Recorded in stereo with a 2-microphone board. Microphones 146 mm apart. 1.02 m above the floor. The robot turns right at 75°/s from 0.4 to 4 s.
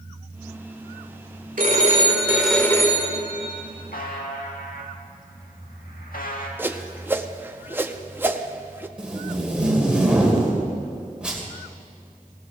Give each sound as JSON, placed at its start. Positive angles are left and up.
{"t": 1.6, "sound": "a phone ringing", "azimuth_deg": -70, "distance_m": 1.8}
{"t": 3.9, "sound": "a buzzer", "side_deg": 80, "distance_m": 1.7}
{"t": 6.6, "sound": "a whoosh", "side_deg": -15, "distance_m": 0.7}
{"t": 9.0, "sound": "tape being pulled", "side_deg": -5, "distance_m": 2.5}